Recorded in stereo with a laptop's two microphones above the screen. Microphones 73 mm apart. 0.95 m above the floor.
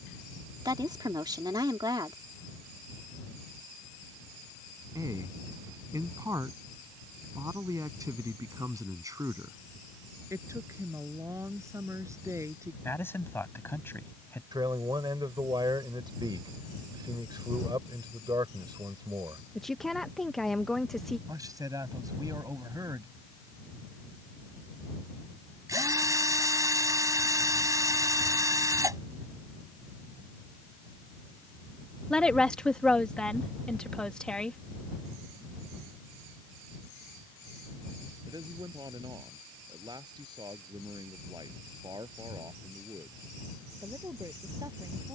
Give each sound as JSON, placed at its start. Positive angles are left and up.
{"t": 0.7, "sound": "a woman speaking", "side_deg": -70}
{"t": 5.0, "sound": "a man speaking", "side_deg": -50}
{"t": 10.3, "sound": "a woman speaking", "side_deg": -45}
{"t": 12.8, "sound": "a man speaking", "side_deg": 30}
{"t": 14.5, "sound": "a man speaking", "side_deg": -75}
{"t": 19.6, "sound": "a woman speaking", "side_deg": 5}
{"t": 21.3, "sound": "a man speaking", "side_deg": -55}
{"t": 25.7, "sound": "a drill", "side_deg": -50}
{"t": 32.1, "sound": "a woman speaking", "side_deg": 10}
{"t": 38.3, "sound": "a man speaking", "side_deg": -75}
{"t": 43.8, "sound": "a woman speaking", "side_deg": -50}